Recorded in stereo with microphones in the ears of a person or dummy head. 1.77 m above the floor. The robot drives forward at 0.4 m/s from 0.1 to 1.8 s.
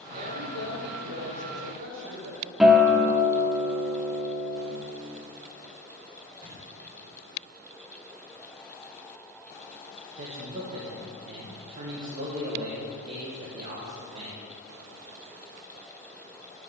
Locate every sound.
0.1 s a woman speaking: 60° right (ahead or behind), 1.8 m; by 2.5 s 80° right, 1.6 m
2.6 s a guitar: 5° right (ahead or behind), 0.7 m
6.4 s a thud: 20° right (ahead or behind), 1.5 m
10.2 s a man speaking: 35° right (ahead or behind), 1.0 m